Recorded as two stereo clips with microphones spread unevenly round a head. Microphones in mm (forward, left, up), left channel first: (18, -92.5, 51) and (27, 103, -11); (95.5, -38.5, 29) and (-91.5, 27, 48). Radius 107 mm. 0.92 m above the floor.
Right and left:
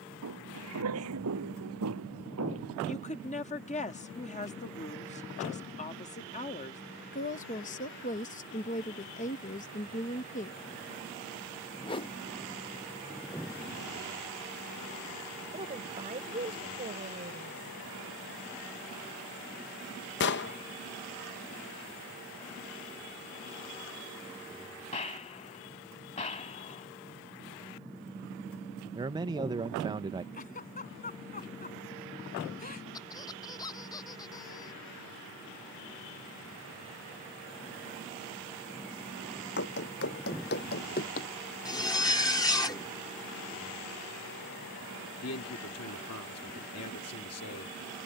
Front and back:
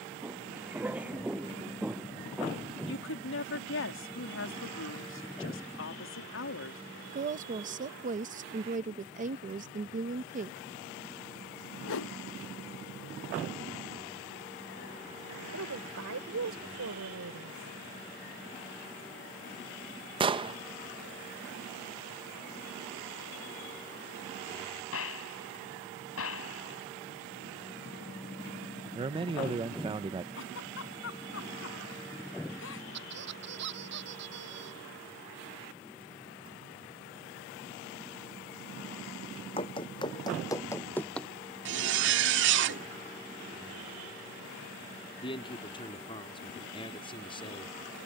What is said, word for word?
You could never guess who has the rooms just opposite ours. Girls wear silk waists embroidered with angels in blue and pink. Over five years before we're ladies. There are many other unfounded ideas. The innkeeper turned the prophets with an air that seemed to say,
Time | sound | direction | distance
0.2 | footsteps | 80° left | ?
2.9 | a woman speaking | 35° right | ?
7.1 | a woman speaking | 155° right | ?
11.8 | a whoosh | 25° right | ?
15.5 | a woman speaking | 150° left | ?
20.2 | an explosion | 135° right | ?
24.9 | a gunshot | 35° right | ?
28.9 | a man speaking | 105° left | ?
30.3 | a giggle | 45° right | ?
32.9 | a squeak | 165° right | ?
39.6 | running footsteps | 85° right | ?
41.6 | a zipper | 170° right | ?
45.2 | a man speaking | 85° right | ?